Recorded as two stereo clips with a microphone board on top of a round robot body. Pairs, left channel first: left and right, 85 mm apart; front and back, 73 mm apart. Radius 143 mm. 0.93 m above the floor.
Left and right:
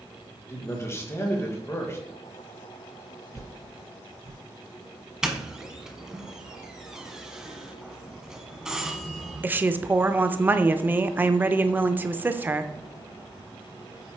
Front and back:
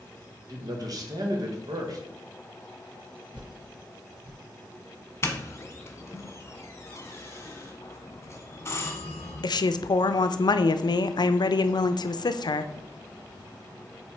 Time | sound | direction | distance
0.5 | a man speaking | 150° left | 1.6 m
3.3 | a whoosh | 140° left | 3 m
5.2 | a doorbell | 10° right | 1.4 m
9.4 | a woman speaking | 20° right | 0.6 m